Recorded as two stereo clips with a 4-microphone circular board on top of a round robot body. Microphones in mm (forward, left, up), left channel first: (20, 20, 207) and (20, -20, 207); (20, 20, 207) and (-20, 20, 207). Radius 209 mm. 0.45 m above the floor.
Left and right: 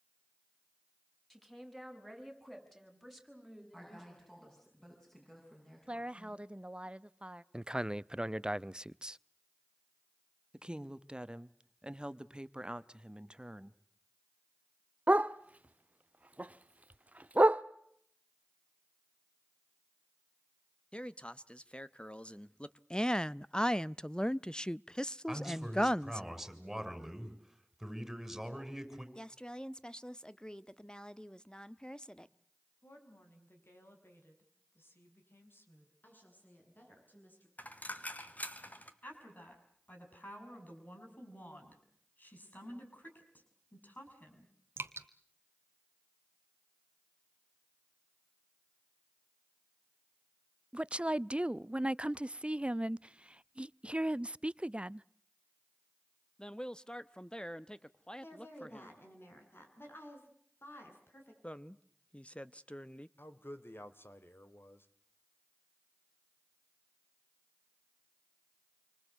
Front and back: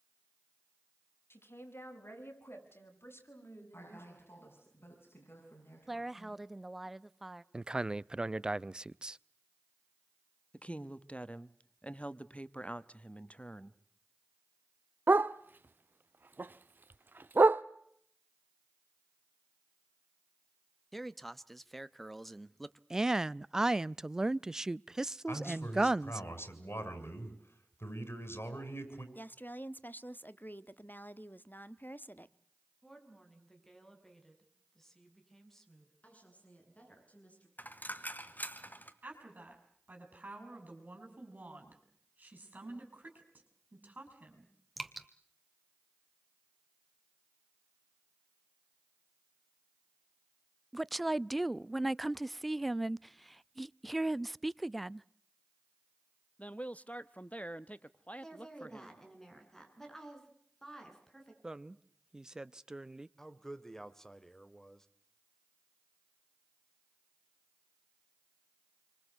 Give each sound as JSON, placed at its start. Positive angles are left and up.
{"t": 1.3, "sound": "a woman speaking", "azimuth_deg": 10, "distance_m": 6.5}
{"t": 3.7, "sound": "a woman speaking", "azimuth_deg": 15, "distance_m": 8.0}
{"t": 5.9, "sound": "a woman speaking", "azimuth_deg": -100, "distance_m": 1.3}
{"t": 7.5, "sound": "a man speaking", "azimuth_deg": -135, "distance_m": 0.8}
{"t": 10.5, "sound": "a woman speaking", "azimuth_deg": -40, "distance_m": 1.6}
{"t": 15.1, "sound": "a dog barking", "azimuth_deg": -145, "distance_m": 0.7}
{"t": 20.9, "sound": "a man speaking", "azimuth_deg": 80, "distance_m": 1.5}
{"t": 22.9, "sound": "a woman speaking", "azimuth_deg": 125, "distance_m": 0.7}
{"t": 25.3, "sound": "a man speaking", "azimuth_deg": -5, "distance_m": 6.5}
{"t": 29.1, "sound": "a woman speaking", "azimuth_deg": 25, "distance_m": 1.5}
{"t": 32.8, "sound": "a woman speaking", "azimuth_deg": 80, "distance_m": 6.0}
{"t": 36.0, "sound": "a woman speaking", "azimuth_deg": 55, "distance_m": 9.5}
{"t": 37.6, "sound": "a dropped coin", "azimuth_deg": 40, "distance_m": 2.0}
{"t": 39.0, "sound": "a woman speaking", "azimuth_deg": 135, "distance_m": 8.0}
{"t": 44.8, "sound": "dripping", "azimuth_deg": -95, "distance_m": 0.9}
{"t": 50.7, "sound": "a woman speaking", "azimuth_deg": -90, "distance_m": 0.7}
{"t": 56.4, "sound": "a man speaking", "azimuth_deg": 30, "distance_m": 1.2}
{"t": 58.2, "sound": "a woman speaking", "azimuth_deg": 80, "distance_m": 8.0}
{"t": 61.4, "sound": "a woman speaking", "azimuth_deg": 115, "distance_m": 1.3}
{"t": 63.2, "sound": "a man speaking", "azimuth_deg": 80, "distance_m": 2.5}